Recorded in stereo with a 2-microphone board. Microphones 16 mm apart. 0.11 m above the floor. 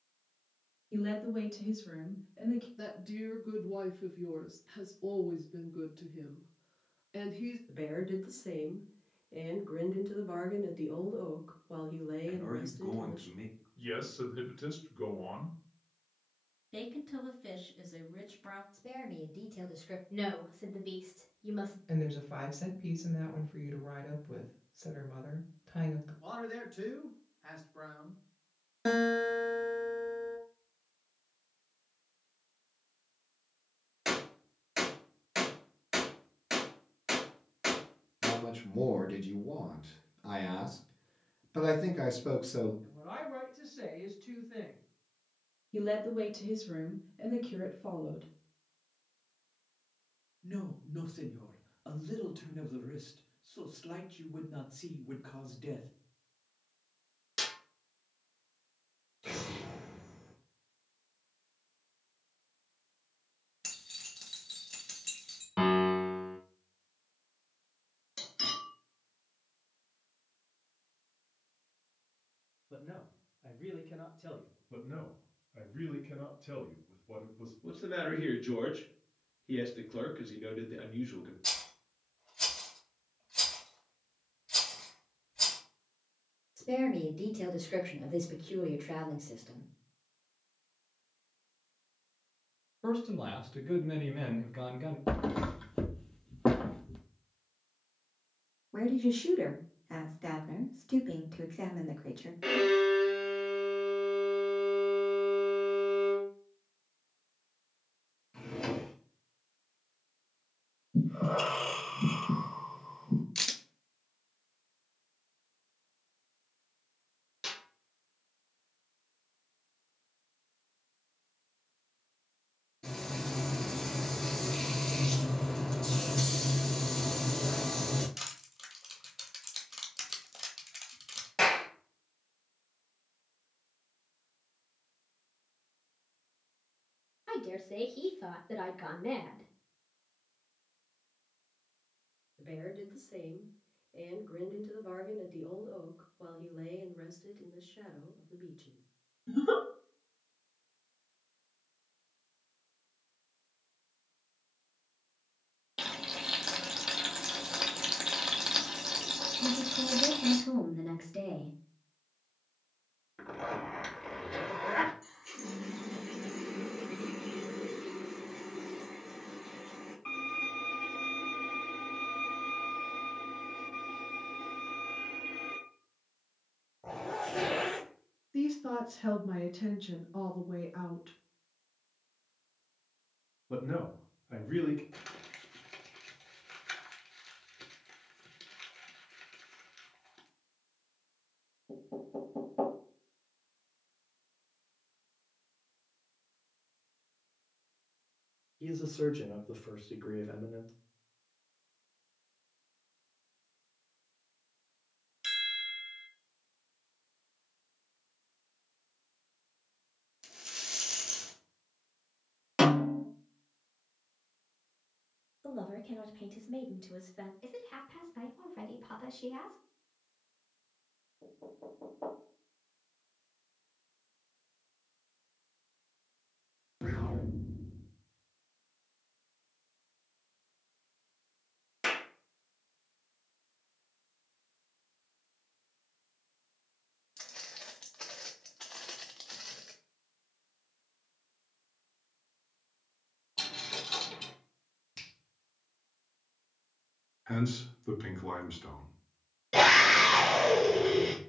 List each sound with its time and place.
0.9 s a woman speaking: 20° right (ahead or behind), 1.6 m; by 2.7 s 25° left (ahead or behind), 1.7 m
2.8 s a woman speaking: 35° right (ahead or behind), 1.6 m
7.7 s a woman speaking: 20° right (ahead or behind), 1.2 m
12.3 s a man speaking: 20° left (ahead or behind), 1.1 m
13.8 s a man speaking: 15° left (ahead or behind), 1.3 m
16.7 s a woman speaking: 5° right (ahead or behind), 1.5 m
18.7 s a woman speaking: 5° left (ahead or behind), 1.6 m
20.1 s a woman speaking: 15° right (ahead or behind), 1.9 m
21.9 s a woman speaking: 25° left (ahead or behind), 1.3 m
26.2 s a man speaking: 15° left (ahead or behind), 1.4 m
28.9 s a guitar: 20° right (ahead or behind), 0.8 m
34.0 s a gunshot: 25° right (ahead or behind), 0.7 m
38.2 s a man speaking: 10° left (ahead or behind), 1.5 m
42.8 s a woman speaking: 30° right (ahead or behind), 1.8 m
45.7 s a woman speaking: centre (ahead or behind), 1.6 m
50.4 s a woman speaking: 40° left (ahead or behind), 1.4 m
57.4 s a snare drum: 5° left (ahead or behind), 1.0 m
59.2 s an explosion: 25° right (ahead or behind), 1.2 m
63.6 s keys jangling: 20° left (ahead or behind), 1.4 m
65.6 s a piano: 40° right (ahead or behind), 1.2 m
68.2 s cutlery clinking: 25° left (ahead or behind), 0.9 m
72.7 s a man speaking: 5° left (ahead or behind), 1.4 m
74.7 s a man speaking: 35° right (ahead or behind), 1.6 m
77.6 s a man speaking: 35° left (ahead or behind), 1.3 m
81.4 s a rattle: 45° left (ahead or behind), 2 m
86.6 s a woman speaking: 25° right (ahead or behind), 1.4 m
92.8 s a man speaking: 35° right (ahead or behind), 1.4 m
95.1 s a thud: 55° left (ahead or behind), 0.5 m
98.7 s a woman speaking: 30° left (ahead or behind), 1.3 m
102.4 s a violin: 25° right (ahead or behind), 1.0 m
108.3 s a drawer: 50° left (ahead or behind), 0.8 m
110.9 s breathing: 25° left (ahead or behind), 1.9 m
113.3 s a crack: 45° left (ahead or behind), 0.6 m
117.4 s a snare drum: 35° right (ahead or behind), 1.4 m
122.8 s frying: 45° left (ahead or behind), 1.3 m
128.2 s crushing: 20° right (ahead or behind), 0.8 m
131.4 s a clap: 40° left (ahead or behind), 1.4 m
137.3 s a woman speaking: 45° left (ahead or behind), 2.0 m
142.4 s a woman speaking: 25° right (ahead or behind), 1.4 m
149.3 s a giggle: 15° left (ahead or behind), 1.4 m
155.8 s frying: 55° right (ahead or behind), 0.6 m
159.4 s a woman speaking: 20° left (ahead or behind), 1.1 m
163.2 s a zipper: 35° left (ahead or behind), 2 m
165.0 s a running tap: 25° right (ahead or behind), 1.1 m
170.1 s a violin: 50° left (ahead or behind), 2 m
176.8 s a zipper: 70° left (ahead or behind), 1.5 m
178.3 s a woman speaking: 20° right (ahead or behind), 1.1 m
183.5 s a man speaking: 25° left (ahead or behind), 1.2 m
184.9 s crumpling: 10° left (ahead or behind), 0.7 m
191.7 s knocking: 10° left (ahead or behind), 1.2 m
198.6 s a man speaking: 40° left (ahead or behind), 1.7 m
205.2 s a chime: 45° right (ahead or behind), 1.0 m
210.2 s a rattle: 60° right (ahead or behind), 0.8 m
212.6 s a snare drum: 50° right (ahead or behind), 1.2 m
215.4 s a woman speaking: 30° left (ahead or behind), 1.5 m
217.4 s a woman speaking: 45° left (ahead or behind), 2 m
221.2 s knocking: 45° left (ahead or behind), 1.8 m
226.8 s an explosion: 30° left (ahead or behind), 1.0 m
231.8 s a clap: 10° right (ahead or behind), 0.9 m
237.2 s footsteps: 90° left, 1.0 m; by 239.8 s 15° right (ahead or behind), 0.7 m
243.4 s a dropped coin: 35° left (ahead or behind), 1.0 m
245.0 s a finger snap: 25° left (ahead or behind), 0.9 m
247.3 s a man speaking: 15° left (ahead or behind), 1.1 m
249.5 s a scream: 10° left (ahead or behind), 1.2 m